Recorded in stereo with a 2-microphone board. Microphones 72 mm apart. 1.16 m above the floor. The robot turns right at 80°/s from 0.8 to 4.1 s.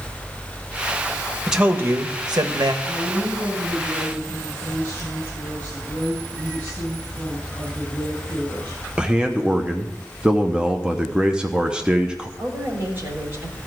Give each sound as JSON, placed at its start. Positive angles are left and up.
{"t": 1.5, "sound": "a man speaking", "azimuth_deg": -175, "distance_m": 1.1}
{"t": 2.8, "sound": "a woman speaking", "azimuth_deg": -85, "distance_m": 6.5}
{"t": 9.0, "sound": "a man speaking", "side_deg": -15, "distance_m": 0.8}
{"t": 12.4, "sound": "a woman speaking", "side_deg": -30, "distance_m": 3.5}